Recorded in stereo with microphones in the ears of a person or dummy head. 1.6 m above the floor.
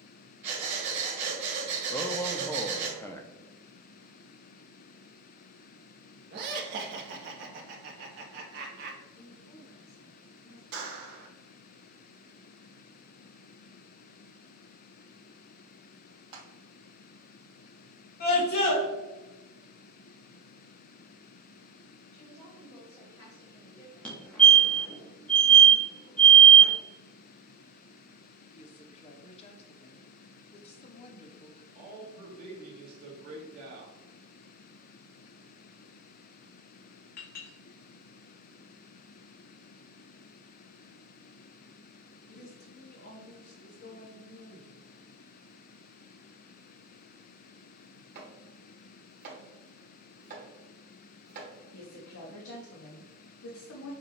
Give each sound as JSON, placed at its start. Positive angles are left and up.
{"t": 0.4, "sound": "breathing", "side_deg": -35, "distance_m": 1.6}
{"t": 1.9, "sound": "a man speaking", "side_deg": 10, "distance_m": 0.5}
{"t": 6.3, "sound": "laughter", "side_deg": -65, "distance_m": 1.2}
{"t": 9.2, "sound": "a woman speaking", "side_deg": 75, "distance_m": 1.1}
{"t": 10.7, "sound": "a clap", "side_deg": -65, "distance_m": 2.0}
{"t": 16.3, "sound": "crushing", "side_deg": -30, "distance_m": 1.7}
{"t": 18.2, "sound": "a scream", "side_deg": 55, "distance_m": 0.9}
{"t": 22.1, "sound": "a woman speaking", "side_deg": 35, "distance_m": 1.5}
{"t": 24.1, "sound": "a fire alarm", "side_deg": 10, "distance_m": 0.7}
{"t": 28.6, "sound": "a woman speaking", "side_deg": 35, "distance_m": 0.7}
{"t": 31.8, "sound": "a man speaking", "side_deg": -55, "distance_m": 1.6}
{"t": 37.2, "sound": "a clink", "side_deg": 55, "distance_m": 1.4}
{"t": 42.3, "sound": "a woman speaking", "side_deg": 55, "distance_m": 1.2}
{"t": 48.1, "sound": "chopping", "side_deg": -45, "distance_m": 1.6}
{"t": 51.7, "sound": "a woman speaking", "side_deg": 80, "distance_m": 0.8}